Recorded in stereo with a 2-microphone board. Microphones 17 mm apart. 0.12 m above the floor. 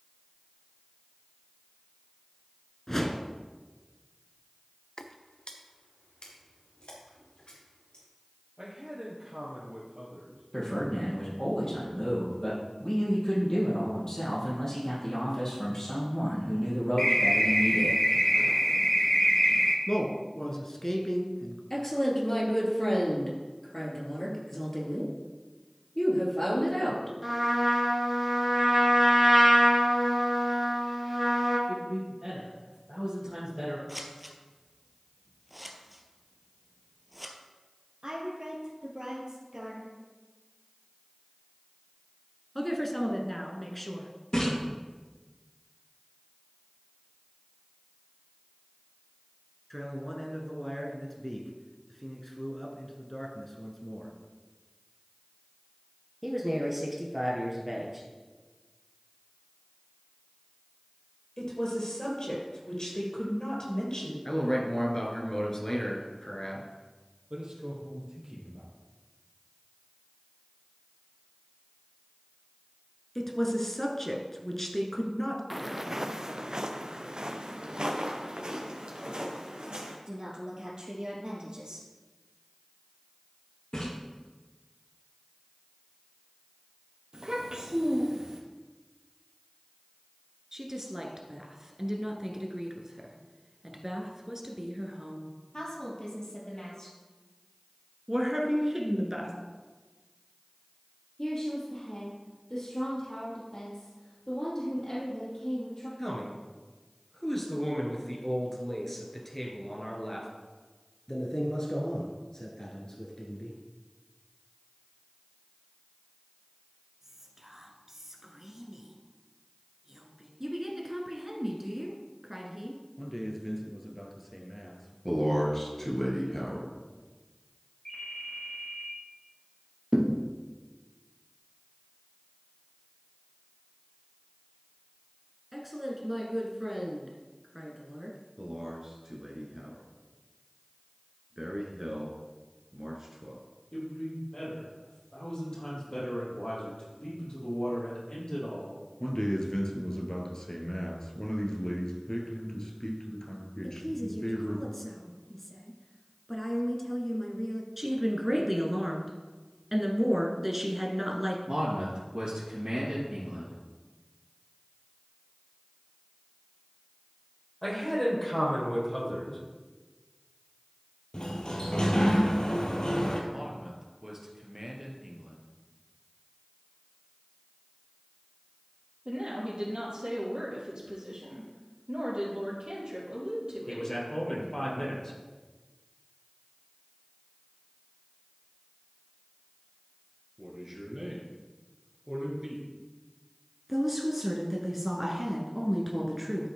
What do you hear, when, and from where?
2.9 s a whoosh: 20° left (ahead or behind), 0.9 m
5.0 s footsteps: 60° left (ahead or behind), 0.8 m; by 8.0 s 80° left, 5.5 m
8.6 s a man speaking: 45° right (ahead or behind), 2.5 m
10.5 s a man speaking: 40° left (ahead or behind), 3.5 m
17.0 s an alarm: 25° left (ahead or behind), 1.1 m
19.9 s a man speaking: 25° left (ahead or behind), 1.2 m
21.7 s a woman speaking: 25° left (ahead or behind), 2.5 m
27.2 s a trumpet: 10° right (ahead or behind), 1.9 m
31.7 s a man speaking: 40° right (ahead or behind), 3 m
33.9 s scissors: 5° right (ahead or behind), 1.0 m
38.0 s a woman speaking: 60° right (ahead or behind), 3 m
42.5 s a woman speaking: 10° left (ahead or behind), 1.1 m
44.3 s a splash: 50° left (ahead or behind), 4 m
49.7 s a man speaking: 15° left (ahead or behind), 1.4 m
56.2 s a man speaking: 15° right (ahead or behind), 2 m
61.4 s a woman speaking: 50° left (ahead or behind), 3 m
64.2 s a man speaking: 30° left (ahead or behind), 1.7 m
67.3 s a man speaking: 65° right (ahead or behind), 3 m
73.2 s a woman speaking: 15° left (ahead or behind), 1.2 m
75.5 s footsteps: 5° right (ahead or behind), 0.6 m; by 80.0 s 80° right, 3 m
80.0 s a woman speaking: 65° right (ahead or behind), 3.5 m
83.7 s a splash: 80° left, 3 m
87.1 s a child speaking: 65° right (ahead or behind), 3 m
90.5 s a woman speaking: 30° right (ahead or behind), 1.3 m
95.5 s a woman speaking: 50° left (ahead or behind), 3.5 m
98.1 s a woman speaking: 30° right (ahead or behind), 1.6 m
101.2 s a woman speaking: 50° left (ahead or behind), 2.5 m
106.0 s a man speaking: 20° left (ahead or behind), 1.9 m
111.1 s a man speaking: 40° left (ahead or behind), 1.5 m
117.0 s whispering: 25° right (ahead or behind), 1.3 m
120.4 s a woman speaking: 20° right (ahead or behind), 1.2 m
123.0 s a man speaking: 5° right (ahead or behind), 1.8 m
125.0 s a man speaking: 15° left (ahead or behind), 2.5 m
127.8 s a ringtone: 55° left (ahead or behind), 4 m
129.9 s a thud: 60° right (ahead or behind), 1.7 m
135.5 s a woman speaking: 10° right (ahead or behind), 1.2 m
138.4 s a man speaking: 30° right (ahead or behind), 1.3 m
143.7 s a man speaking: 55° left (ahead or behind), 4.5 m
149.0 s a man speaking: 45° left (ahead or behind), 1.7 m
153.6 s a woman speaking: 10° left (ahead or behind), 1.3 m
157.8 s a woman speaking: 20° right (ahead or behind), 1.1 m
161.5 s a man speaking: 55° right (ahead or behind), 3.5 m
167.6 s a man speaking: 15° left (ahead or behind), 3.5 m
171.1 s a sliding door: 60° left (ahead or behind), 1.3 m
173.3 s a man speaking: 20° right (ahead or behind), 2.0 m
179.1 s a woman speaking: 65° right (ahead or behind), 3.5 m
183.7 s a man speaking: 40° left (ahead or behind), 2.5 m
190.4 s a man speaking: 25° right (ahead or behind), 2 m
193.7 s a woman speaking: 10° right (ahead or behind), 1.2 m